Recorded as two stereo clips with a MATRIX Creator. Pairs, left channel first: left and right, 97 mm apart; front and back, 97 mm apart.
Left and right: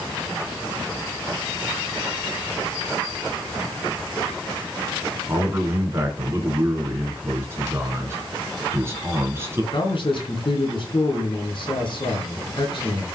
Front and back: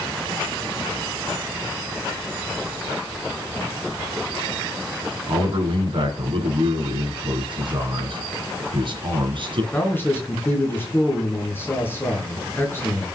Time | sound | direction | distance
5.3 | a man speaking | 150° right | 3.5 m
9.7 | a man speaking | 65° left | 4 m